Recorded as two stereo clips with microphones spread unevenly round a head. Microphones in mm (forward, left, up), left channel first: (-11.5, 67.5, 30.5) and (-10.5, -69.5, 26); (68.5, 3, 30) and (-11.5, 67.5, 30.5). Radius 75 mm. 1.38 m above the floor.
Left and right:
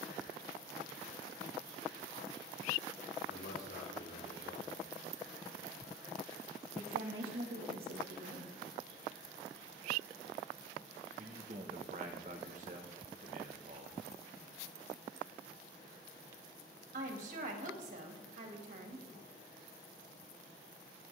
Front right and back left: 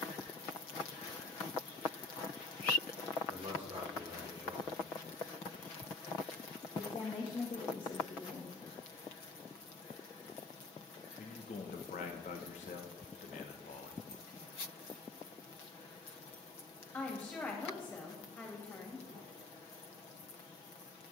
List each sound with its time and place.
3.3 s a man speaking: 90° left, 3.5 m
6.8 s a woman speaking: 95° right, 1.8 m
11.2 s a man speaking: 50° right, 1.8 m
16.9 s a woman speaking: 115° right, 2.5 m